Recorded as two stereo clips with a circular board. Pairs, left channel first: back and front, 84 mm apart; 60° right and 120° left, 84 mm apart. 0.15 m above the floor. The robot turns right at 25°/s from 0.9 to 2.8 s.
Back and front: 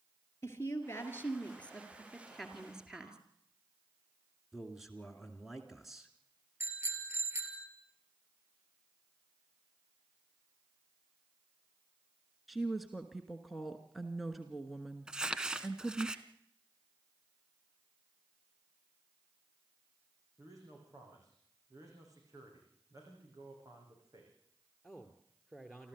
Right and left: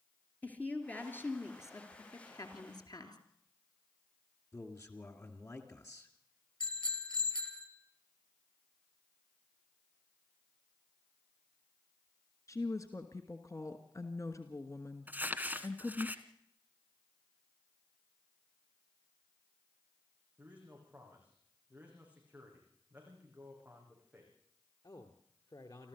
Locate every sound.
0.4 s a woman speaking: 130° right, 2.5 m; by 3.2 s 80° right, 2.5 m
4.5 s a man speaking: 90° right, 2 m
6.6 s a bicycle bell: 60° right, 2 m
12.5 s a woman speaking: 90° right, 1.4 m
15.1 s crumpling: 70° left, 1.0 m
20.4 s a man speaking: 45° left, 8 m
24.8 s a man speaking: 85° right, 2.5 m